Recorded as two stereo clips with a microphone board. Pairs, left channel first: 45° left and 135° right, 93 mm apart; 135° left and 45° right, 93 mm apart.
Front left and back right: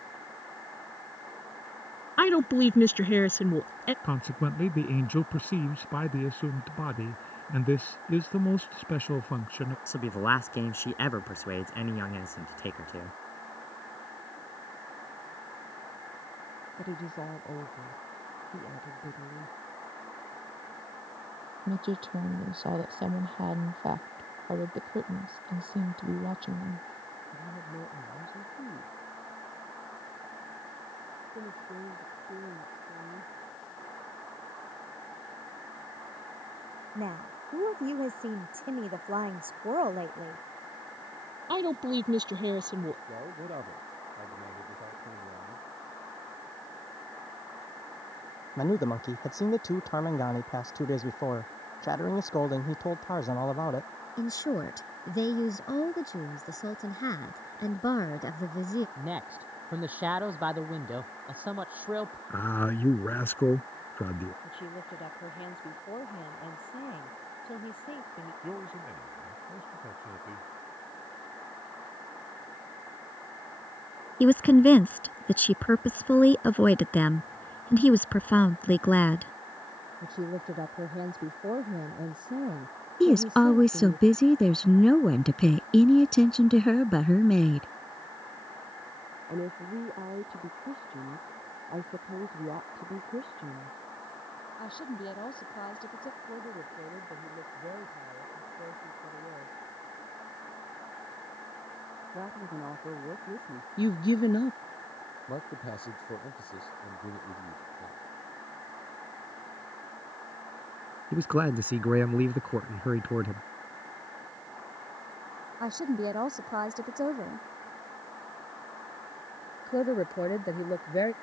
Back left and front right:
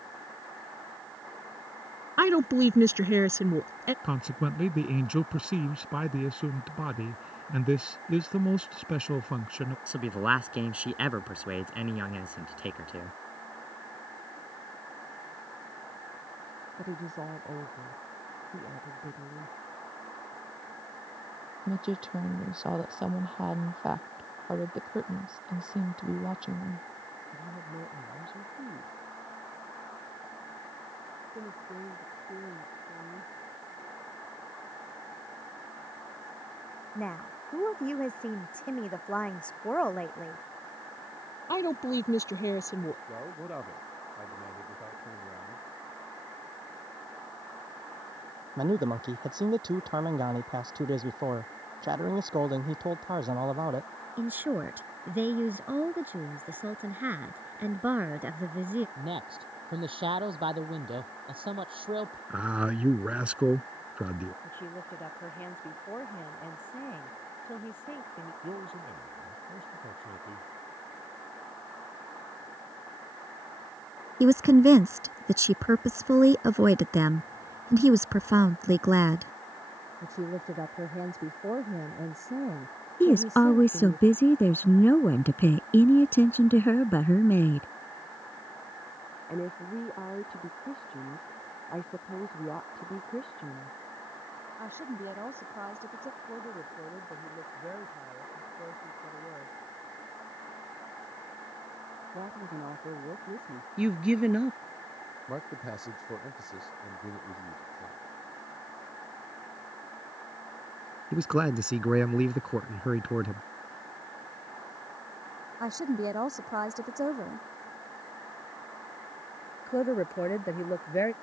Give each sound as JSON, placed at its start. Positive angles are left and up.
{"t": 2.2, "sound": "a woman speaking", "azimuth_deg": -5}
{"t": 4.0, "sound": "a man speaking", "azimuth_deg": 15}
{"t": 9.9, "sound": "a man speaking", "azimuth_deg": 20}
{"t": 16.8, "sound": "a woman speaking", "azimuth_deg": 10}
{"t": 21.7, "sound": "a woman speaking", "azimuth_deg": -125}
{"t": 27.3, "sound": "a woman speaking", "azimuth_deg": -10}
{"t": 31.3, "sound": "a woman speaking", "azimuth_deg": -105}
{"t": 37.0, "sound": "a woman speaking", "azimuth_deg": -145}
{"t": 41.5, "sound": "a woman speaking", "azimuth_deg": -170}
{"t": 43.1, "sound": "a man speaking", "azimuth_deg": -125}
{"t": 48.6, "sound": "a man speaking", "azimuth_deg": -5}
{"t": 54.2, "sound": "a woman speaking", "azimuth_deg": 20}
{"t": 59.0, "sound": "a man speaking", "azimuth_deg": -60}
{"t": 62.3, "sound": "a man speaking", "azimuth_deg": 15}
{"t": 64.4, "sound": "a woman speaking", "azimuth_deg": 70}
{"t": 68.4, "sound": "a man speaking", "azimuth_deg": -60}
{"t": 74.2, "sound": "a woman speaking", "azimuth_deg": -15}
{"t": 80.0, "sound": "a woman speaking", "azimuth_deg": -100}
{"t": 83.0, "sound": "a woman speaking", "azimuth_deg": 120}
{"t": 89.3, "sound": "a woman speaking", "azimuth_deg": -140}
{"t": 94.6, "sound": "a woman speaking", "azimuth_deg": 20}
{"t": 96.2, "sound": "a woman speaking", "azimuth_deg": -130}
{"t": 102.1, "sound": "a woman speaking", "azimuth_deg": -65}
{"t": 103.8, "sound": "a woman speaking", "azimuth_deg": 35}
{"t": 105.3, "sound": "a man speaking", "azimuth_deg": 40}
{"t": 111.1, "sound": "a man speaking", "azimuth_deg": -105}
{"t": 115.6, "sound": "a woman speaking", "azimuth_deg": -95}
{"t": 119.7, "sound": "a woman speaking", "azimuth_deg": 80}